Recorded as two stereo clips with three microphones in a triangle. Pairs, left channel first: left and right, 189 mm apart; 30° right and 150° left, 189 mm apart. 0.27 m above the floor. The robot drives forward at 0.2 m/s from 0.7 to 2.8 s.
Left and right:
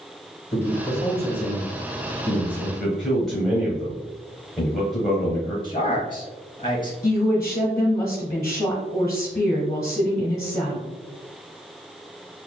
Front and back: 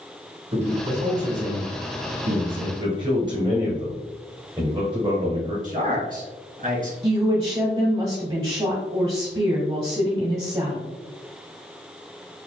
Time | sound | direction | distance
0.5 | a man speaking | 160° left | 1.5 m
2.8 | a man speaking | straight behind | 1.1 m
5.6 | a man speaking | 145° left | 1.8 m
7.0 | a woman speaking | 145° left | 1.0 m